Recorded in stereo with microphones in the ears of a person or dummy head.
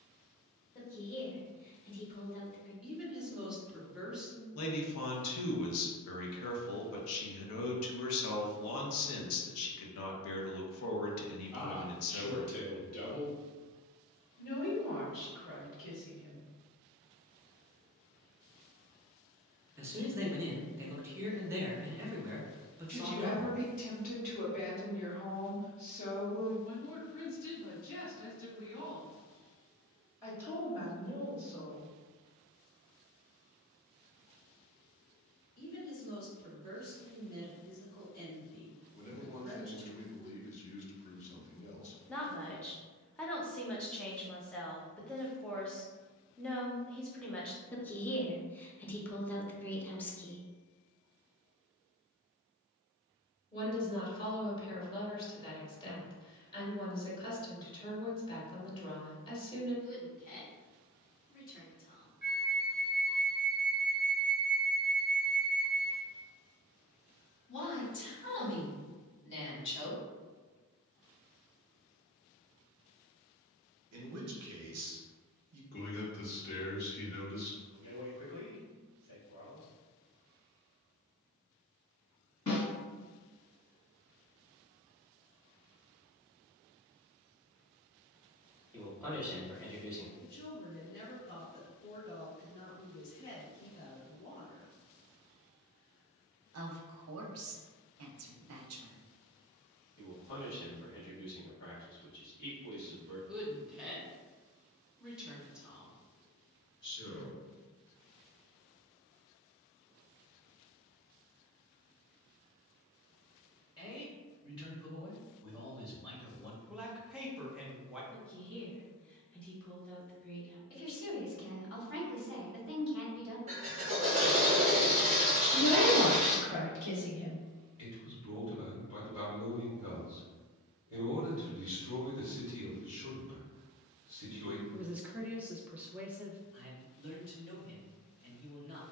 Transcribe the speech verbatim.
"Look you here," and he pulled out the cur Even his most perverse Lady Fawn, too, was very careful, but she had owned to herself long since that she could not bear to look forward to any "Ah, permanent settlement. short-tailed devil!" "No, you aren't," she cried, kissing him. As soon as they went in, they looked here and there and everywhere, but Did saw you no ever one. be tempted to abandon your home so? "My lord prince did but jest, as did we all." "I told Magnol so." Even his most perverse and metaphysical envy Whenever one thing which we believe is used to prove something else. Not much. I don't see much change myself, but then of course, no, he's pretty much "Look you here," and he pulled out the great house key. One does not follow a pair of lovers to that extent, and one is accustomed to turn one's back on the drama as soon as "Good pet," returned Tom. "Why, Tommy!" Nan choked. In which case... Going up the stairs, he noticed... "Get away quickly," said Quarles. He will punish him for introducing... The children had never thought that a poor dog could not move his head to keep out of the water. "Of course," answered Thatcher. He will punish him for introducing a practice which is equally subversive... "Good pet," returned Tom. So... "Eh?" returned the boy, with all his might of one black paper and white... "Look you here," and he pulled out the great house... "If you're serious, Ken, I'll frankly say the thing can't be done." "No, you aren't," she cried, kissing him. It was brought about by the Babylonian gods in order to destroy the city of Shurpa, situated... He was as courteous as persuasive. "I've learned to know him, and he will not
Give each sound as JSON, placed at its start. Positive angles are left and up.
{"t": 0.8, "sound": "a woman speaking", "side_deg": 40, "distance_m": 1.2}
{"t": 2.8, "sound": "a woman speaking", "side_deg": -5, "distance_m": 0.9}
{"t": 4.5, "sound": "a man speaking", "side_deg": 75, "distance_m": 0.6}
{"t": 11.5, "sound": "a man speaking", "side_deg": 70, "distance_m": 1.2}
{"t": 14.4, "sound": "a woman speaking", "side_deg": 50, "distance_m": 1.7}
{"t": 19.8, "sound": "a man speaking", "side_deg": -10, "distance_m": 0.5}
{"t": 22.9, "sound": "a woman speaking", "side_deg": 35, "distance_m": 0.8}
{"t": 26.6, "sound": "a woman speaking", "side_deg": 80, "distance_m": 1.1}
{"t": 30.2, "sound": "a woman speaking", "side_deg": 10, "distance_m": 0.9}
{"t": 35.6, "sound": "a woman speaking", "side_deg": 80, "distance_m": 1.9}
{"t": 38.9, "sound": "a man speaking", "side_deg": 35, "distance_m": 0.9}
{"t": 42.1, "sound": "a woman speaking", "side_deg": 10, "distance_m": 0.6}
{"t": 47.7, "sound": "a woman speaking", "side_deg": 5, "distance_m": 0.5}
{"t": 53.5, "sound": "a woman speaking", "side_deg": 25, "distance_m": 1.1}
{"t": 59.8, "sound": "a woman speaking", "side_deg": 40, "distance_m": 0.8}
{"t": 62.2, "sound": "a flute", "side_deg": -10, "distance_m": 1.0}
{"t": 67.5, "sound": "a woman speaking", "side_deg": 70, "distance_m": 1.6}
{"t": 73.9, "sound": "a man speaking", "side_deg": -70, "distance_m": 0.6}
{"t": 75.7, "sound": "a man speaking", "side_deg": 55, "distance_m": 1.2}
{"t": 77.7, "sound": "a man speaking", "side_deg": 45, "distance_m": 1.7}
{"t": 82.5, "sound": "a snare drum", "side_deg": 30, "distance_m": 1.6}
{"t": 88.7, "sound": "a man speaking", "side_deg": 10, "distance_m": 1.0}
{"t": 90.2, "sound": "a woman speaking", "side_deg": 75, "distance_m": 1.8}
{"t": 96.5, "sound": "a woman speaking", "side_deg": -70, "distance_m": 0.5}
{"t": 100.0, "sound": "a man speaking", "side_deg": 55, "distance_m": 1.5}
{"t": 103.3, "sound": "a woman speaking", "side_deg": -5, "distance_m": 0.6}
{"t": 106.8, "sound": "a man speaking", "side_deg": 75, "distance_m": 2.0}
{"t": 113.8, "sound": "a man speaking", "side_deg": 25, "distance_m": 0.8}
{"t": 116.7, "sound": "a man speaking", "side_deg": 0, "distance_m": 0.6}
{"t": 118.1, "sound": "a woman speaking", "side_deg": 5, "distance_m": 0.9}
{"t": 120.7, "sound": "a woman speaking", "side_deg": 80, "distance_m": 1.9}
{"t": 123.5, "sound": "a drill", "side_deg": -30, "distance_m": 0.6}
{"t": 125.5, "sound": "a woman speaking", "side_deg": 75, "distance_m": 1.2}
{"t": 127.8, "sound": "a man speaking", "side_deg": 40, "distance_m": 1.8}
{"t": 134.7, "sound": "a woman speaking", "side_deg": -10, "distance_m": 0.5}
{"t": 136.5, "sound": "a man speaking", "side_deg": 60, "distance_m": 1.0}